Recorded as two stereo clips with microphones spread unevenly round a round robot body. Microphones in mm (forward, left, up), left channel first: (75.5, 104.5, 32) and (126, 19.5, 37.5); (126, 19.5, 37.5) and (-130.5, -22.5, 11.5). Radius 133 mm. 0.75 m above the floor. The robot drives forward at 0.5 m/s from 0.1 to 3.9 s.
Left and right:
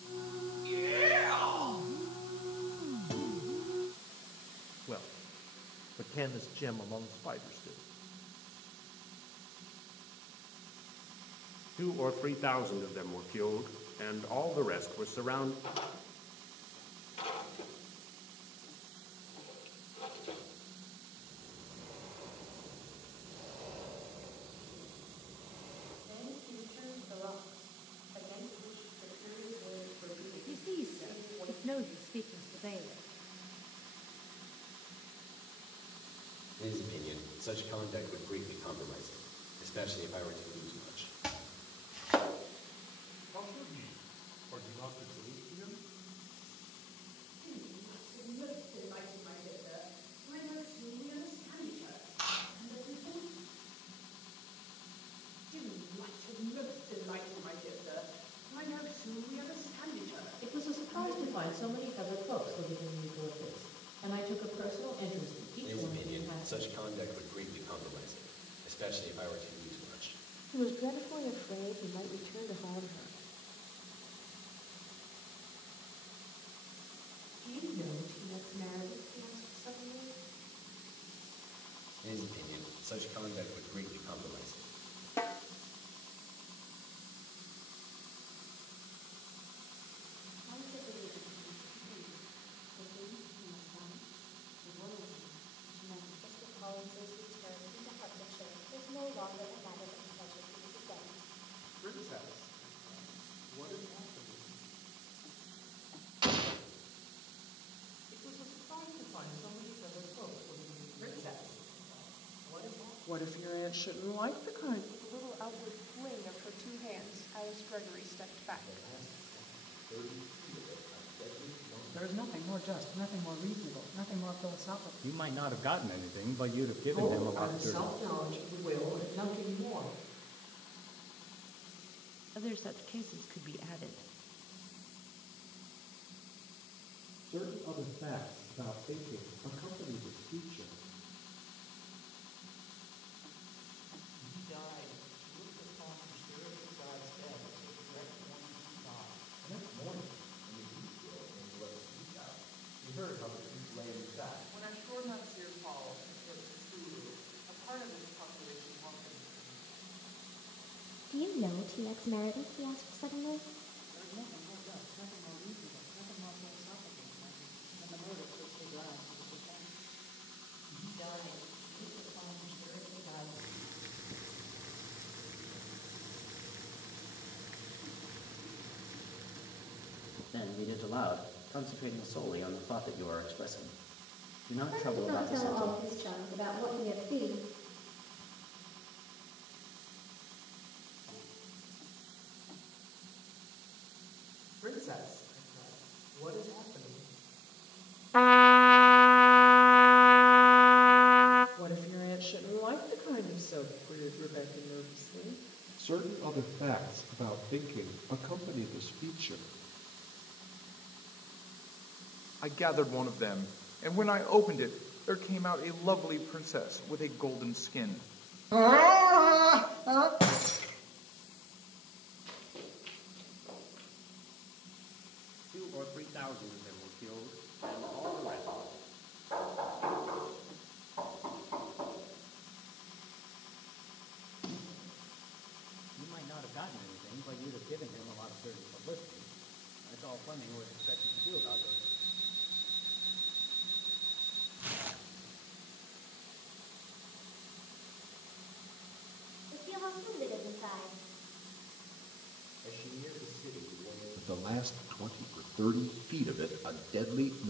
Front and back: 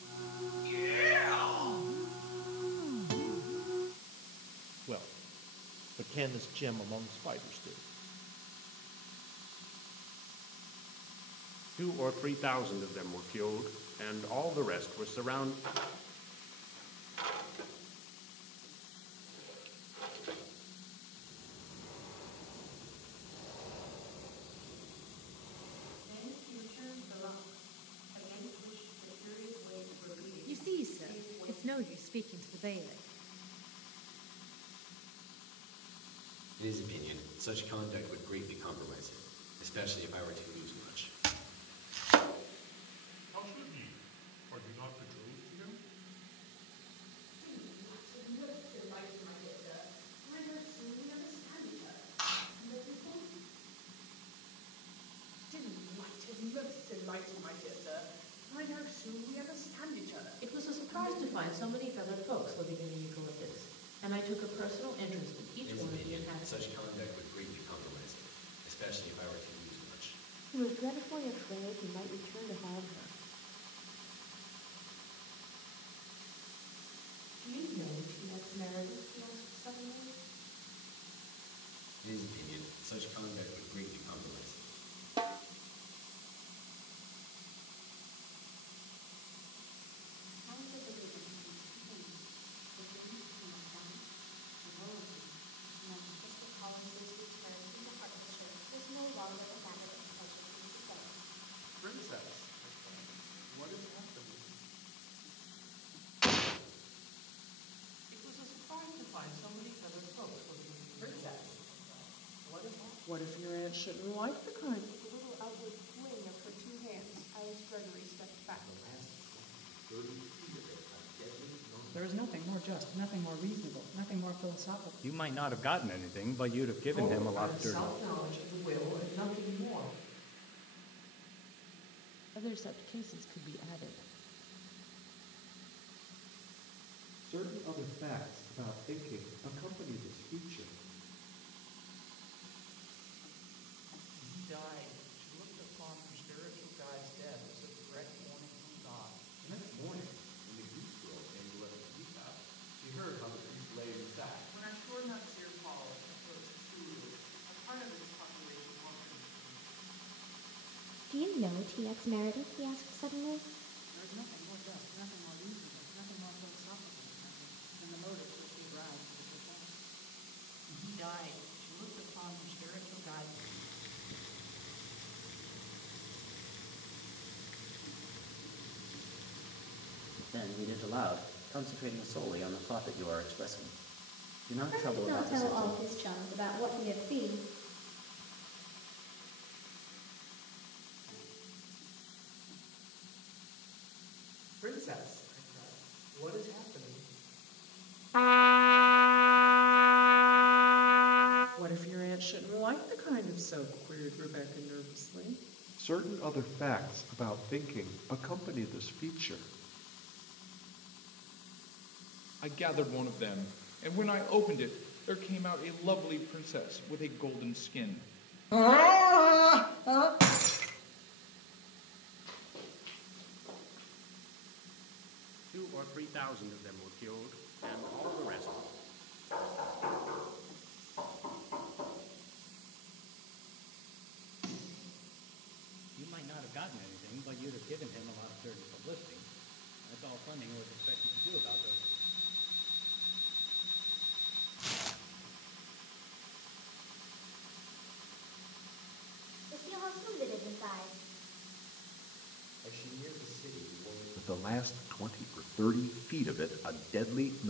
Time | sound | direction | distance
0.7 | a shout | 25° right | 3 m
3.1 | a guitar | 160° left | 0.9 m
4.9 | a man speaking | 155° left | 0.5 m
11.8 | a man speaking | 105° left | 0.9 m
15.6 | a drawer | 150° left | 1.1 m
21.1 | breathing | 70° right | 4.5 m
26.1 | a woman speaking | 15° right | 4 m
30.5 | a woman speaking | 145° right | 0.6 m
36.6 | a man speaking | 145° right | 2 m
41.2 | chopping | 145° right | 0.6 m
43.3 | a man speaking | 140° right | 2 m
47.4 | a woman speaking | 60° right | 7.5 m
52.2 | chewing | 80° right | 6 m
55.5 | a woman speaking | 95° right | 4 m
60.4 | a woman speaking | 120° right | 4 m
65.6 | a man speaking | 25° right | 3.5 m
70.5 | a woman speaking | 95° left | 1.4 m
77.4 | a woman speaking | 75° right | 8 m
82.0 | a man speaking | 5° right | 3 m
85.2 | a snare drum | 145° left | 0.7 m
90.5 | a woman speaking | 90° right | 6 m
96.2 | a woman speaking | 150° right | 3.5 m
101.8 | a man speaking | 140° right | 1.9 m
106.2 | an explosion | 85° right | 0.6 m
108.1 | a woman speaking | 165° right | 2.5 m
111.0 | a man speaking | 65° right | 3 m
113.1 | a woman speaking | 85° left | 1.2 m
114.9 | a woman speaking | 30° left | 1.5 m
118.5 | a man speaking | 130° right | 6 m
121.9 | a man speaking | 140° right | 1.3 m
125.0 | a man speaking | 80° right | 0.7 m
126.9 | a woman speaking | 50° right | 7.5 m
132.3 | a woman speaking | 75° left | 0.9 m
137.2 | a man speaking | 115° right | 1.4 m
144.2 | a woman speaking | 145° left | 2.5 m
149.4 | a man speaking | 145° right | 3 m
154.5 | a woman speaking | 35° right | 5.5 m
161.1 | a woman speaking | 135° left | 0.6 m
163.9 | a man speaking | 145° right | 2.5 m
170.7 | a woman speaking | 160° left | 2.5 m
173.3 | boiling | 5° right | 3.5 m
180.3 | a man speaking | 120° left | 1.0 m
184.7 | a woman speaking | 115° right | 1.7 m
191.1 | a guitar | 20° right | 4.5 m
194.6 | a man speaking | 115° right | 3 m
198.1 | a trumpet | 40° left | 0.8 m
201.6 | a woman speaking | 160° left | 1.4 m
205.8 | a man speaking | 80° right | 1.1 m
212.4 | a man speaking | 70° left | 0.8 m
218.5 | crying | 60° right | 0.8 m
220.2 | breaking glass | 170° left | 1.5 m
222.2 | running footsteps | 65° right | 5.5 m
225.5 | a man speaking | 140° right | 0.9 m
227.6 | knocking | 50° right | 3 m
234.4 | a snare drum | 165° right | 2.5 m
236.0 | a man speaking | 160° left | 0.9 m
240.8 | an alarm | 55° right | 1.8 m
244.6 | tearing paper | 100° right | 0.6 m
249.5 | a woman speaking | 95° right | 3 m
252.6 | a man speaking | 95° right | 3.5 m
254.2 | a man speaking | 75° right | 0.9 m